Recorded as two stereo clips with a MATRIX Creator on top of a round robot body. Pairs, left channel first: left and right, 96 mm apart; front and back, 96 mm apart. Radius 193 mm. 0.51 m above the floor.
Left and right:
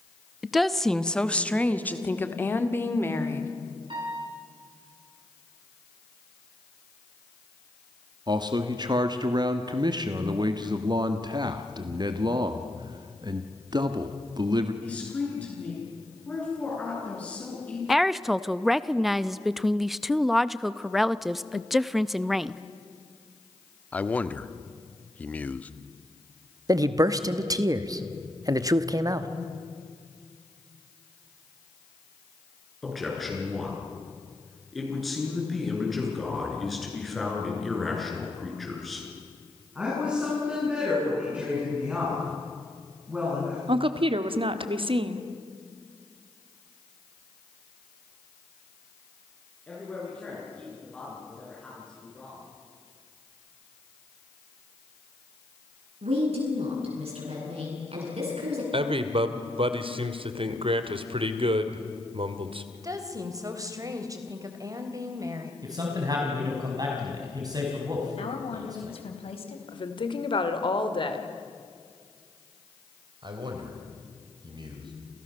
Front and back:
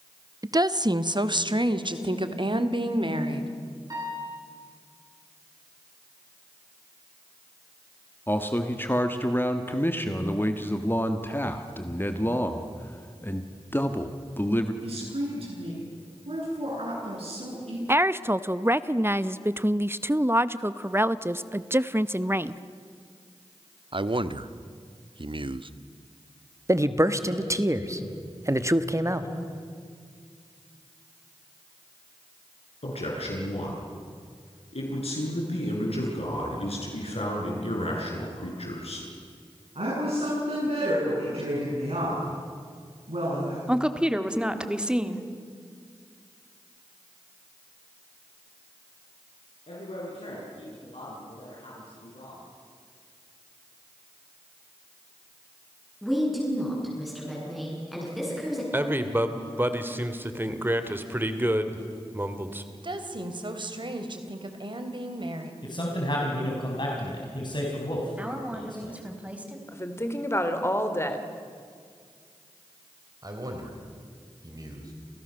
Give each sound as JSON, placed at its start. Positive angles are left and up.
{"t": 0.4, "sound": "a woman speaking", "azimuth_deg": -175, "distance_m": 1.2}
{"t": 3.9, "sound": "a piano", "azimuth_deg": -125, "distance_m": 7.5}
{"t": 8.3, "sound": "a man speaking", "azimuth_deg": -65, "distance_m": 1.8}
{"t": 14.8, "sound": "a woman speaking", "azimuth_deg": 165, "distance_m": 10.0}
{"t": 17.9, "sound": "a woman speaking", "azimuth_deg": -175, "distance_m": 0.9}
{"t": 23.9, "sound": "a man speaking", "azimuth_deg": 165, "distance_m": 1.4}
{"t": 26.7, "sound": "a man speaking", "azimuth_deg": -130, "distance_m": 1.4}
{"t": 32.8, "sound": "a man speaking", "azimuth_deg": 0, "distance_m": 8.5}
{"t": 39.8, "sound": "a woman speaking", "azimuth_deg": -170, "distance_m": 9.0}
{"t": 43.7, "sound": "a woman speaking", "azimuth_deg": -100, "distance_m": 1.8}
{"t": 49.7, "sound": "a man speaking", "azimuth_deg": 10, "distance_m": 7.5}
{"t": 56.0, "sound": "a woman speaking", "azimuth_deg": -90, "distance_m": 9.5}
{"t": 58.7, "sound": "a man speaking", "azimuth_deg": -110, "distance_m": 2.0}
{"t": 62.7, "sound": "a woman speaking", "azimuth_deg": -145, "distance_m": 3.0}
{"t": 65.6, "sound": "a man speaking", "azimuth_deg": -40, "distance_m": 4.5}
{"t": 68.2, "sound": "a woman speaking", "azimuth_deg": 105, "distance_m": 4.5}
{"t": 69.7, "sound": "a woman speaking", "azimuth_deg": 60, "distance_m": 3.0}
{"t": 73.2, "sound": "a man speaking", "azimuth_deg": -130, "distance_m": 3.5}